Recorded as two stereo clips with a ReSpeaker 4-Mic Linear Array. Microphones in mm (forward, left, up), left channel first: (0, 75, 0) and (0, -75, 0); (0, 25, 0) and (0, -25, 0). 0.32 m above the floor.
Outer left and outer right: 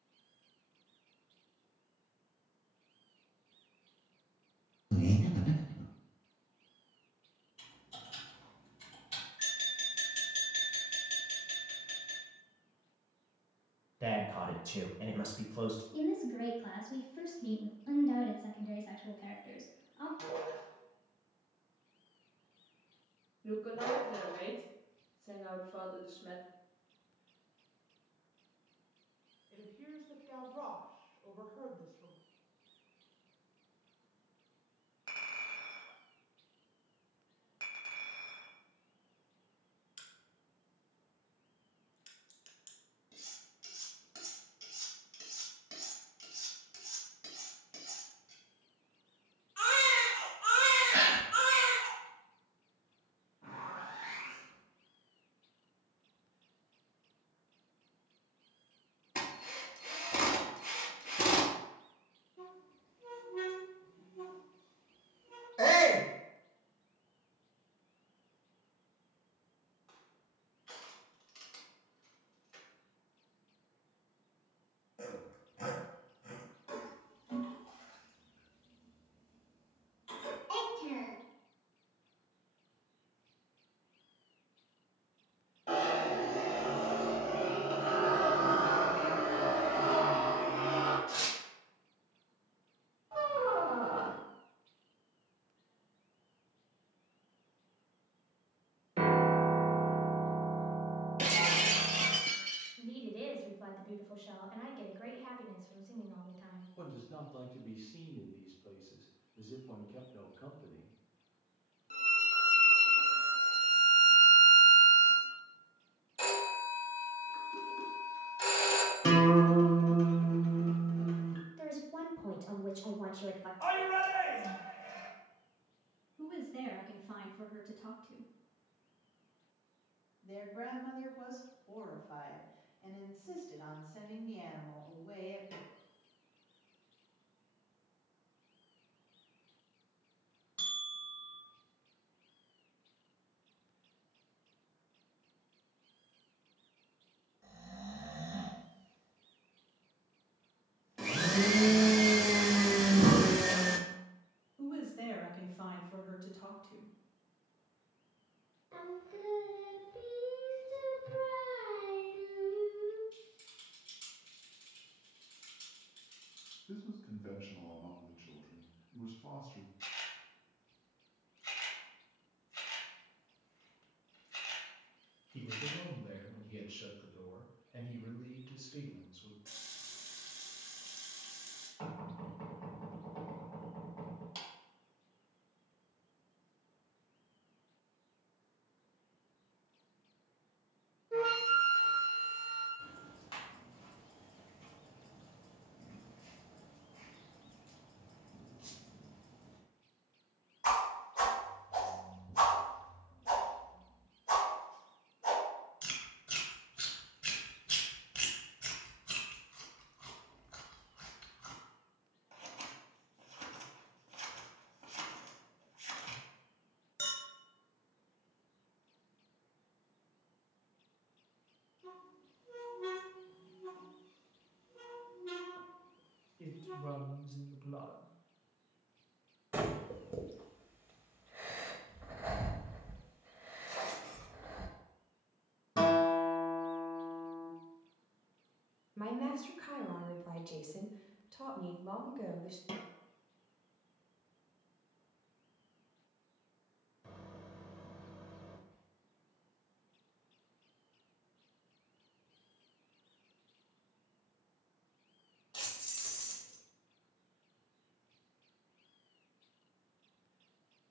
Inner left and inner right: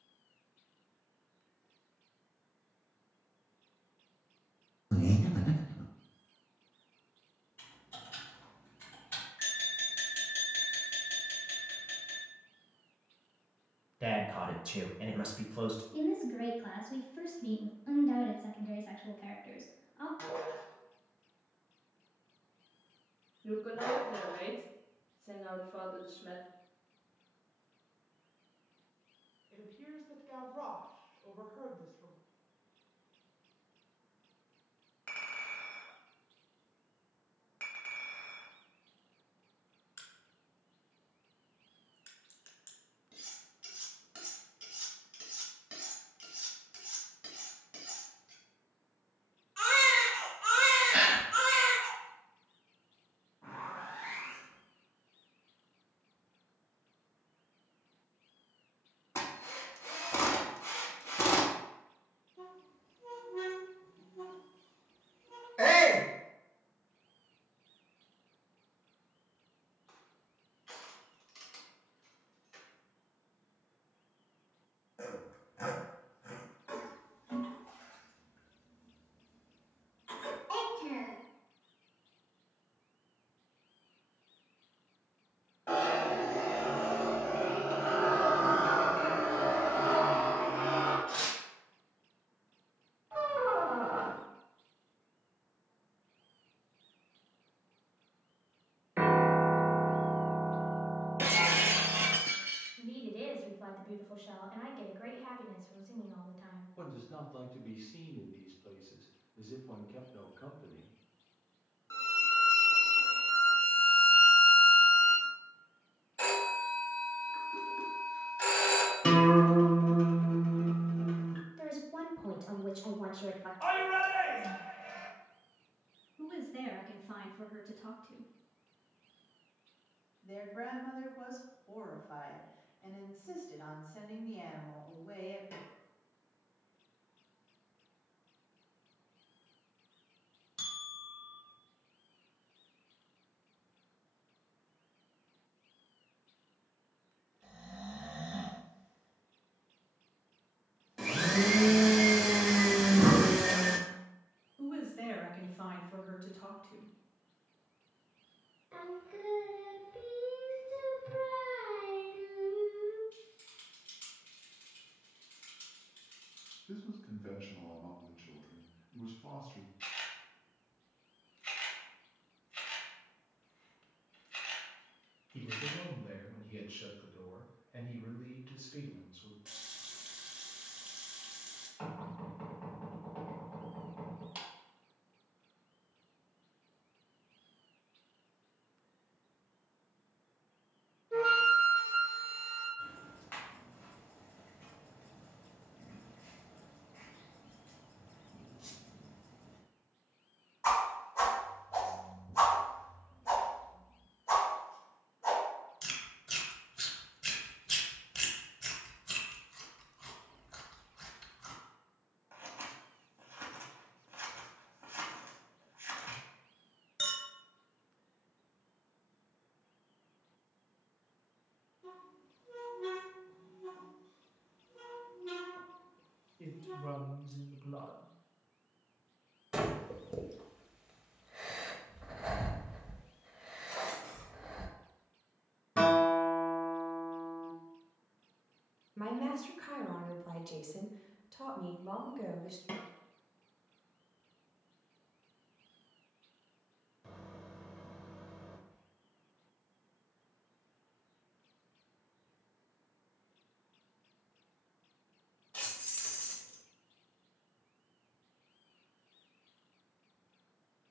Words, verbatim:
Dad caught it too, and it must be close to. In this great class, we first meet with undoubted secondary sexual characters. Often Zoek een uitweg, mate, sang out Father De Smet. It appears that Gavroche overheard this remark. Hey! Enter. Indeed it is, replied the beautiful shell, and I get a great happiness from singing all the time. One does not like to be seen in these places, as if one kept no company. There is one point on which I want your advice. Are you ready? Who is there I can find for her to talk to? Their grandmother was horrified and insisted on sending the animal away at once. Who is there I can find for her to talk to? I couldn't be surprised. This was conventional among the children and was fostered. He was alone there when he had shut the door, and he relieved his feelings with... It runs in the blood. My master Chiron, replied Jason, taught me long ago the...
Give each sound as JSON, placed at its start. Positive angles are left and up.
{"t": 4.9, "sound": "breathing", "side_deg": 70, "distance_m": 0.7}
{"t": 7.6, "sound": "typing on a keyboard", "side_deg": 45, "distance_m": 2.0}
{"t": 9.4, "sound": "tapping", "side_deg": 55, "distance_m": 2.0}
{"t": 14.0, "sound": "a man speaking", "side_deg": -15, "distance_m": 1.0}
{"t": 15.9, "sound": "a woman speaking", "side_deg": 30, "distance_m": 1.7}
{"t": 20.2, "sound": "dishes clattering", "side_deg": 50, "distance_m": 1.4}
{"t": 23.4, "sound": "a woman speaking", "side_deg": 5, "distance_m": 1.5}
{"t": 29.5, "sound": "a woman speaking", "side_deg": -10, "distance_m": 0.8}
{"t": 35.1, "sound": "a clink", "side_deg": 30, "distance_m": 1.0}
{"t": 40.0, "sound": "a crack", "side_deg": 60, "distance_m": 0.8}
{"t": 43.1, "sound": "cutlery clinking", "side_deg": -20, "distance_m": 1.5}
{"t": 49.6, "sound": "a baby crying", "side_deg": 10, "distance_m": 1.8}
{"t": 50.9, "sound": "a gasp", "side_deg": -20, "distance_m": 0.8}
{"t": 53.4, "sound": "a zipper", "side_deg": 55, "distance_m": 1.6}
{"t": 59.1, "sound": "a drill", "side_deg": 65, "distance_m": 1.1}
{"t": 62.4, "sound": "a squeak", "side_deg": 75, "distance_m": 1.3}
{"t": 65.6, "sound": "a shout", "side_deg": 25, "distance_m": 0.9}
{"t": 69.9, "sound": "crushing", "side_deg": 5, "distance_m": 1.6}
{"t": 75.0, "sound": "sawing", "side_deg": 60, "distance_m": 1.0}
{"t": 76.7, "sound": "a toilet flushing", "side_deg": 45, "distance_m": 1.1}
{"t": 80.5, "sound": "a child speaking", "side_deg": 40, "distance_m": 1.3}
{"t": 85.7, "sound": "a zipper", "side_deg": 50, "distance_m": 1.6}
{"t": 91.1, "sound": "tearing paper", "side_deg": 25, "distance_m": 1.8}
{"t": 93.1, "sound": "a squeak", "side_deg": -35, "distance_m": 0.6}
{"t": 99.0, "sound": "a piano", "side_deg": -45, "distance_m": 0.7}
{"t": 101.2, "sound": "breaking glass", "side_deg": -55, "distance_m": 0.5}
{"t": 102.8, "sound": "a woman speaking", "side_deg": 0, "distance_m": 1.3}
{"t": 106.8, "sound": "a man speaking", "side_deg": 45, "distance_m": 1.8}
{"t": 111.9, "sound": "a violin", "side_deg": 80, "distance_m": 1.2}
{"t": 116.2, "sound": "a phone ringing", "side_deg": 40, "distance_m": 1.2}
{"t": 119.0, "sound": "a guitar", "side_deg": 25, "distance_m": 1.2}
{"t": 121.6, "sound": "a woman speaking", "side_deg": -5, "distance_m": 1.0}
{"t": 123.6, "sound": "a shout", "side_deg": 20, "distance_m": 1.0}
{"t": 126.2, "sound": "a woman speaking", "side_deg": -5, "distance_m": 2.0}
{"t": 130.2, "sound": "a woman speaking", "side_deg": 45, "distance_m": 1.5}
{"t": 135.5, "sound": "a snare drum", "side_deg": 50, "distance_m": 1.1}
{"t": 140.6, "sound": "a bell", "side_deg": 10, "distance_m": 1.1}
{"t": 147.4, "sound": "snoring", "side_deg": -20, "distance_m": 0.9}
{"t": 151.0, "sound": "a blender", "side_deg": 0, "distance_m": 0.6}
{"t": 152.8, "sound": "breathing", "side_deg": -60, "distance_m": 0.7}
{"t": 154.6, "sound": "a woman speaking", "side_deg": 30, "distance_m": 1.4}
{"t": 158.7, "sound": "singing", "side_deg": -25, "distance_m": 0.7}
{"t": 163.1, "sound": "typing on a keyboard", "side_deg": 35, "distance_m": 2.0}
{"t": 166.7, "sound": "a man speaking", "side_deg": 15, "distance_m": 1.7}
{"t": 169.8, "sound": "a camera shutter", "side_deg": 20, "distance_m": 0.8}
{"t": 175.3, "sound": "a man speaking", "side_deg": 30, "distance_m": 1.0}
{"t": 179.4, "sound": "a running tap", "side_deg": -20, "distance_m": 0.7}
{"t": 181.8, "sound": "knocking", "side_deg": 25, "distance_m": 2.0}
{"t": 184.3, "sound": "a clap", "side_deg": -25, "distance_m": 1.3}
{"t": 191.1, "sound": "a flute", "side_deg": 0, "distance_m": 1.1}
{"t": 192.8, "sound": "ticking", "side_deg": 35, "distance_m": 1.4}
{"t": 198.6, "sound": "a squeak", "side_deg": -10, "distance_m": 1.1}
{"t": 200.6, "sound": "a whoosh", "side_deg": 60, "distance_m": 1.8}
{"t": 205.8, "sound": "chewing", "side_deg": 5, "distance_m": 0.9}
{"t": 212.3, "sound": "scissors", "side_deg": -50, "distance_m": 0.7}
{"t": 217.0, "sound": "a clink", "side_deg": 15, "distance_m": 0.7}
{"t": 221.8, "sound": "a squeak", "side_deg": 5, "distance_m": 1.8}
{"t": 226.4, "sound": "a woman speaking", "side_deg": 5, "distance_m": 0.9}
{"t": 229.5, "sound": "breathing", "side_deg": -15, "distance_m": 0.5}
{"t": 233.7, "sound": "a drawer", "side_deg": 65, "distance_m": 2.0}
{"t": 235.8, "sound": "a guitar", "side_deg": 30, "distance_m": 1.0}
{"t": 239.0, "sound": "a woman speaking", "side_deg": -5, "distance_m": 0.9}
{"t": 242.7, "sound": "a snare drum", "side_deg": 40, "distance_m": 0.6}
{"t": 247.0, "sound": "a microwave", "side_deg": 5, "distance_m": 0.7}
{"t": 248.7, "sound": "whispering", "side_deg": -5, "distance_m": 1.4}
{"t": 255.5, "sound": "keys jangling", "side_deg": 35, "distance_m": 0.8}